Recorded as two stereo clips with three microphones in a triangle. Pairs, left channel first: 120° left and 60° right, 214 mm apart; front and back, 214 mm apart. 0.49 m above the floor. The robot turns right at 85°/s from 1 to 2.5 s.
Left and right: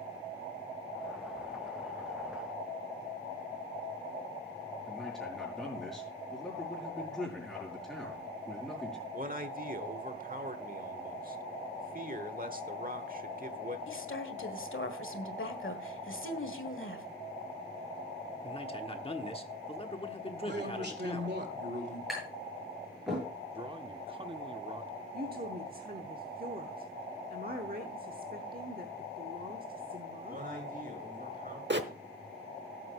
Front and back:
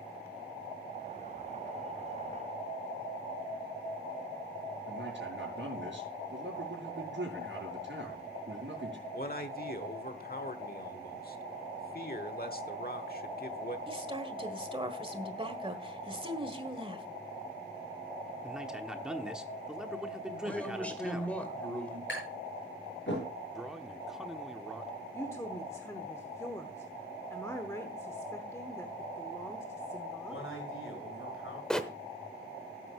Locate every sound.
4.9 s a man speaking: 150° right, 5 m
9.1 s a man speaking: 25° right, 1.1 m
13.9 s a woman speaking: 115° left, 1.6 m
18.4 s a man speaking: 95° left, 1.2 m
20.4 s a man speaking: 80° right, 2 m
22.1 s tapping: 30° left, 9 m
23.6 s a man speaking: 95° right, 0.8 m
25.1 s a woman speaking: 70° right, 1.0 m
30.3 s a man speaking: 10° right, 6 m
31.7 s a bird: 85° right, 0.9 m